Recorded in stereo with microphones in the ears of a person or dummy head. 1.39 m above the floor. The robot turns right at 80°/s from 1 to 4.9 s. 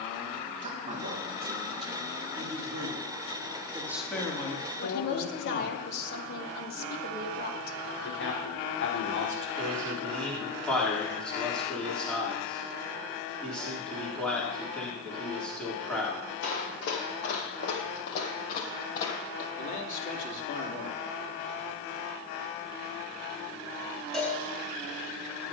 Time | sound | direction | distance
0.6 | a man speaking | 145° right | 3 m
2.4 | a man speaking | 135° right | 2.5 m
4.8 | a woman speaking | 45° left (ahead or behind) | 2 m
8.0 | a man speaking | 70° left (ahead or behind) | 4 m
9.6 | a man speaking | 5° left (ahead or behind) | 3.5 m
16.4 | running footsteps | 60° left (ahead or behind) | 4.5 m
19.6 | a man speaking | 45° left (ahead or behind) | 2.5 m
24.1 | a cowbell | 5° left (ahead or behind) | 4.5 m